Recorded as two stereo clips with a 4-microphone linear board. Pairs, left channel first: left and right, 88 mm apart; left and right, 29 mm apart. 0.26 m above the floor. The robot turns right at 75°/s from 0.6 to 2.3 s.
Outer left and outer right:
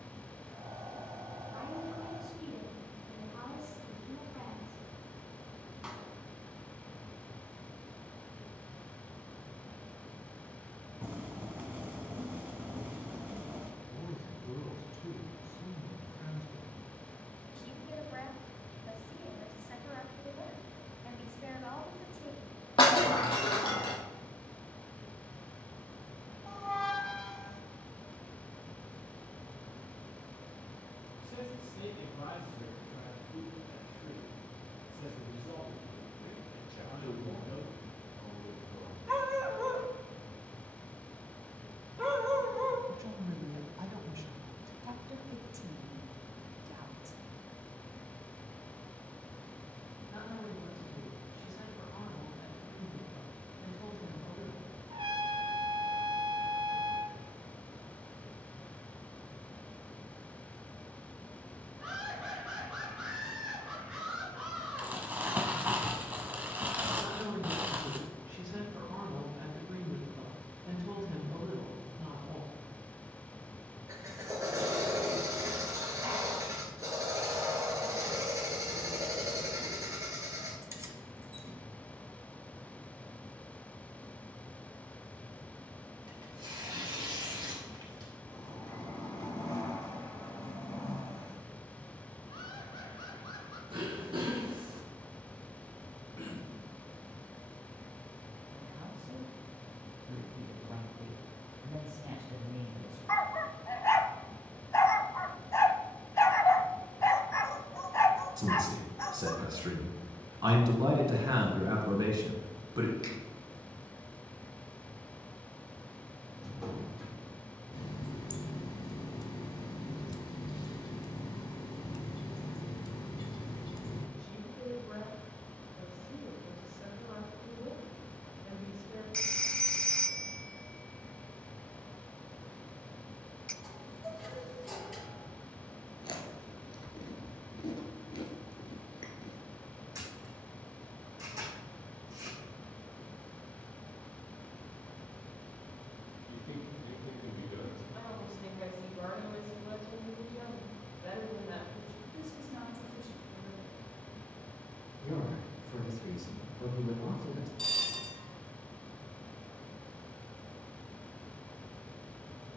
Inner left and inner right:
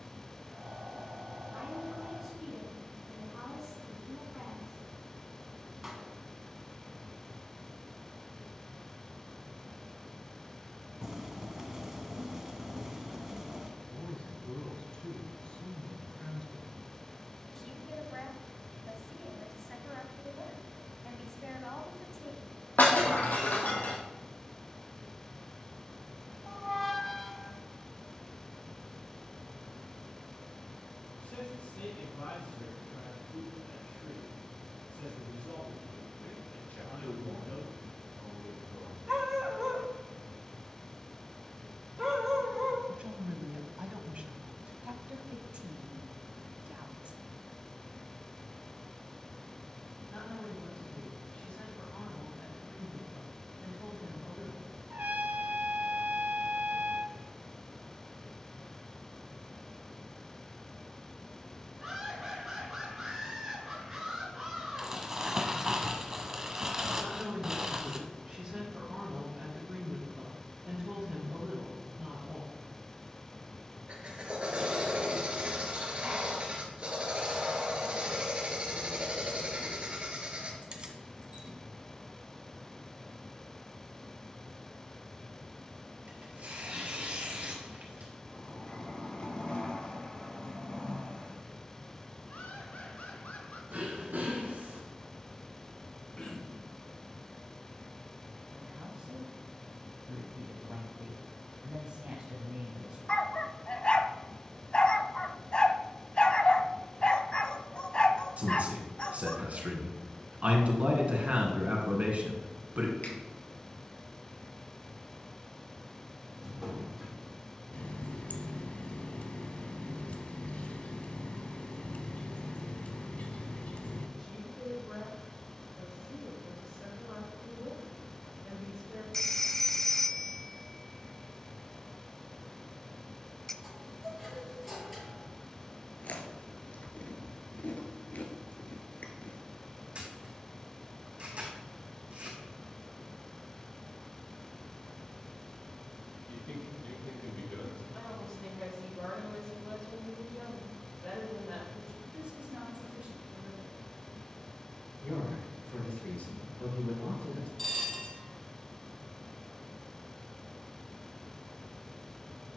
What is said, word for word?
I have my experience in a house with two fans. Boys and girls too, swinging in the transport. Keeping it around, but seeing when to set her up for the work and be spared all the fatigue. Since the snake advises her to try to poop in that tree, says the result will be a great picture on a photo. Always draws. Don't move. I don't wish to bite. Chapter fifteen. Doubt. Not knowing what to do, she sent for Arnold at the cleaning club and told him a little. Not knowing what to do, she sent for Arnold at the Greenwood Club and told him a little, not all. The council? He repeated blankly, and then snatched at the name that was Excellency, said Pastrini, I am delighted to have your approbation, but it... Chief get a breath, but seeing when to set her up for the work and be spared. Do you think anything can be done? I almost think I see Barney as he was when he was young. Better than that picture. This is not sufficient for repair. You're right. For this reason, though he would not let us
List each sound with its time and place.
1.5 s a woman speaking: 50° right, 2.5 m; by 4.8 s 10° left, 2.5 m
5.8 s a pop: 10° right (ahead or behind), 1.9 m
11.0 s boiling: 20° right (ahead or behind), 1.6 m
13.8 s a man speaking: 35° left (ahead or behind), 3.5 m
17.6 s a woman speaking: 10° left (ahead or behind), 2 m
22.8 s breaking glass: 80° left, 4 m
26.5 s a squeak: 5° left (ahead or behind), 0.9 m
31.2 s a man speaking: 65° left (ahead or behind), 2.5 m
36.7 s a man speaking: 65° left (ahead or behind), 4.5 m
39.1 s a dog barking: 5° right (ahead or behind), 5 m
42.9 s a woman speaking: 40° right (ahead or behind), 1.2 m
44.8 s a woman speaking: 45° right (ahead or behind), 1.5 m
50.1 s a woman speaking: 45° left (ahead or behind), 2.0 m
54.9 s a trumpet: 85° right, 0.8 m
61.8 s laughter: 10° right (ahead or behind), 3.5 m
64.8 s crumpling: 20° right (ahead or behind), 1.7 m
67.0 s a woman speaking: 25° right (ahead or behind), 4 m
73.9 s a drill: 35° right (ahead or behind), 3 m
80.6 s keys jangling: 35° right (ahead or behind), 1.7 m
86.1 s tearing paper: 55° right (ahead or behind), 4 m
88.3 s a zipper: 45° left (ahead or behind), 6.5 m
92.3 s laughter: 65° left (ahead or behind), 3.5 m
93.7 s throat clearing: 70° right (ahead or behind), 3.5 m
96.2 s throat clearing: 40° left (ahead or behind), 3.5 m
98.5 s a man speaking: 35° right (ahead or behind), 1.7 m
103.1 s a dog barking: 35° left (ahead or behind), 0.8 m
108.4 s a man speaking: 55° right (ahead or behind), 3 m
113.0 s a finger snap: 65° left (ahead or behind), 4.5 m
116.4 s a drawer: 5° right (ahead or behind), 4 m
117.7 s a running tap: 55° left (ahead or behind), 1.1 m
124.2 s a woman speaking: 20° left (ahead or behind), 4.5 m
129.1 s a phone ringing: 15° left (ahead or behind), 0.7 m
133.6 s a chime: centre (ahead or behind), 5 m
136.0 s chewing: 60° left (ahead or behind), 1.7 m
139.9 s a camera shutter: 45° right (ahead or behind), 5.5 m
146.3 s a man speaking: 55° left (ahead or behind), 5.5 m
147.9 s a woman speaking: 25° left (ahead or behind), 6.5 m
152.0 s a woman speaking: 45° right (ahead or behind), 4.5 m
155.0 s a man speaking: 45° left (ahead or behind), 5 m
157.6 s a bell: 5° left (ahead or behind), 1.8 m